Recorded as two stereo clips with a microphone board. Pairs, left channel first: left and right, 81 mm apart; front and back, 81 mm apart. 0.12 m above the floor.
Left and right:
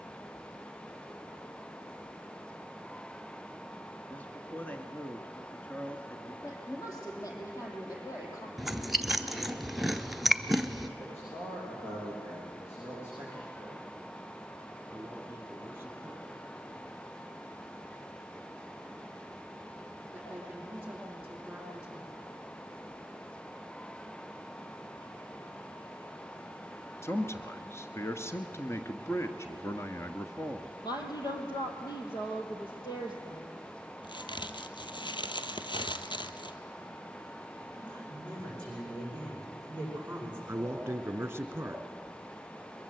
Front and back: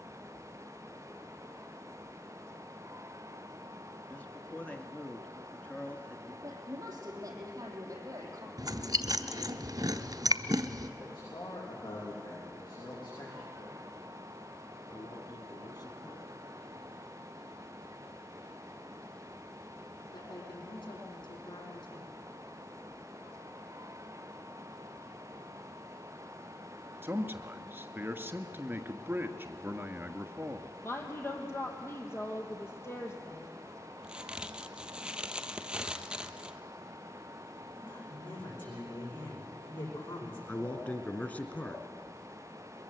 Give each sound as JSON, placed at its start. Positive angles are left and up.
{"t": 4.1, "sound": "a man speaking", "azimuth_deg": 45, "distance_m": 1.3}
{"t": 6.4, "sound": "a woman speaking", "azimuth_deg": 135, "distance_m": 3.5}
{"t": 8.6, "sound": "chewing", "azimuth_deg": -175, "distance_m": 0.9}
{"t": 11.0, "sound": "a man speaking", "azimuth_deg": 35, "distance_m": 7.0}
{"t": 14.9, "sound": "a man speaking", "azimuth_deg": -20, "distance_m": 4.0}
{"t": 20.1, "sound": "a woman speaking", "azimuth_deg": -15, "distance_m": 7.0}
{"t": 27.0, "sound": "a man speaking", "azimuth_deg": 130, "distance_m": 1.4}
{"t": 30.8, "sound": "a woman speaking", "azimuth_deg": 60, "distance_m": 3.0}
{"t": 34.0, "sound": "a crack", "azimuth_deg": 105, "distance_m": 0.9}
{"t": 37.8, "sound": "a woman speaking", "azimuth_deg": 15, "distance_m": 9.0}
{"t": 40.5, "sound": "a man speaking", "azimuth_deg": -50, "distance_m": 2.0}